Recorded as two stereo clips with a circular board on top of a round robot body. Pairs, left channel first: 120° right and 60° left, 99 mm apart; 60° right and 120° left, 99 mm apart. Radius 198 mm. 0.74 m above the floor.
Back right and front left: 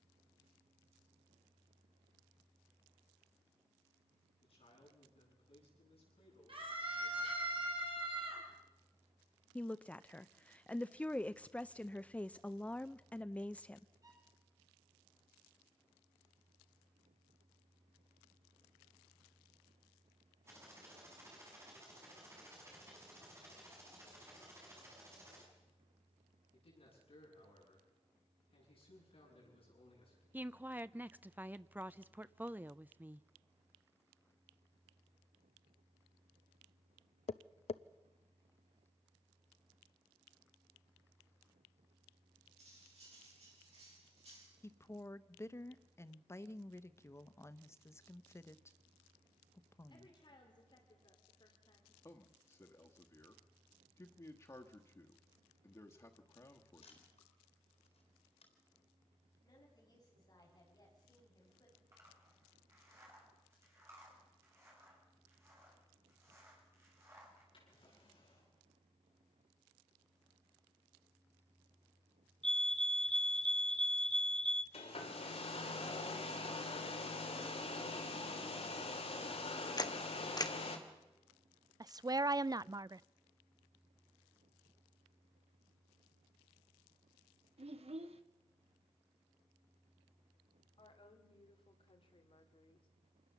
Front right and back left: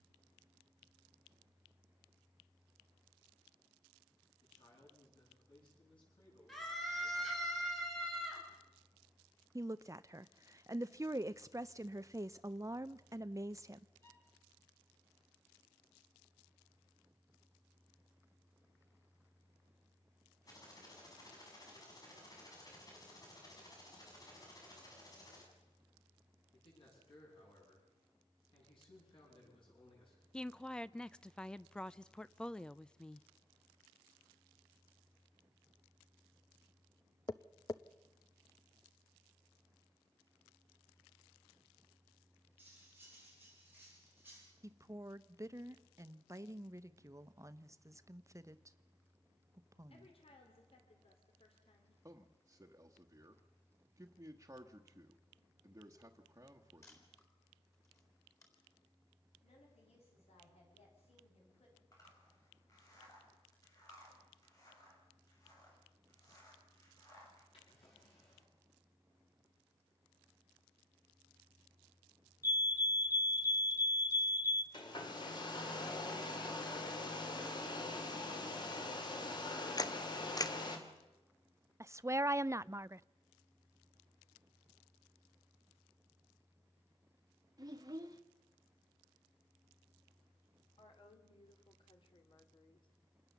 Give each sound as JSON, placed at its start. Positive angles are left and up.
{"t": 4.4, "sound": "a man speaking", "azimuth_deg": -100, "distance_m": 10.0}
{"t": 6.5, "sound": "a scream", "azimuth_deg": 30, "distance_m": 5.0}
{"t": 9.6, "sound": "a woman speaking", "azimuth_deg": 165, "distance_m": 0.6}
{"t": 14.0, "sound": "a violin", "azimuth_deg": 5, "distance_m": 3.0}
{"t": 20.5, "sound": "typing on a keyboard", "azimuth_deg": -5, "distance_m": 5.5}
{"t": 26.5, "sound": "a man speaking", "azimuth_deg": -95, "distance_m": 9.0}
{"t": 30.3, "sound": "a woman speaking", "azimuth_deg": 10, "distance_m": 0.8}
{"t": 37.3, "sound": "tapping", "azimuth_deg": -120, "distance_m": 0.5}
{"t": 42.6, "sound": "cutlery clinking", "azimuth_deg": 50, "distance_m": 6.5}
{"t": 44.6, "sound": "a woman speaking", "azimuth_deg": 180, "distance_m": 0.9}
{"t": 49.9, "sound": "a woman speaking", "azimuth_deg": -80, "distance_m": 3.5}
{"t": 52.0, "sound": "a man speaking", "azimuth_deg": -175, "distance_m": 1.2}
{"t": 56.8, "sound": "a camera shutter", "azimuth_deg": -120, "distance_m": 4.0}
{"t": 59.4, "sound": "a woman speaking", "azimuth_deg": -70, "distance_m": 7.5}
{"t": 61.9, "sound": "a zipper", "azimuth_deg": -5, "distance_m": 6.5}
{"t": 67.5, "sound": "a drawer", "azimuth_deg": -85, "distance_m": 8.0}
{"t": 72.4, "sound": "a fire alarm", "azimuth_deg": 165, "distance_m": 1.4}
{"t": 74.7, "sound": "a hair dryer", "azimuth_deg": -105, "distance_m": 2.5}
{"t": 79.8, "sound": "a camera shutter", "azimuth_deg": -90, "distance_m": 1.0}
{"t": 81.8, "sound": "a woman speaking", "azimuth_deg": 80, "distance_m": 0.5}
{"t": 87.6, "sound": "a child speaking", "azimuth_deg": 70, "distance_m": 1.7}
{"t": 90.8, "sound": "a woman speaking", "azimuth_deg": -95, "distance_m": 3.0}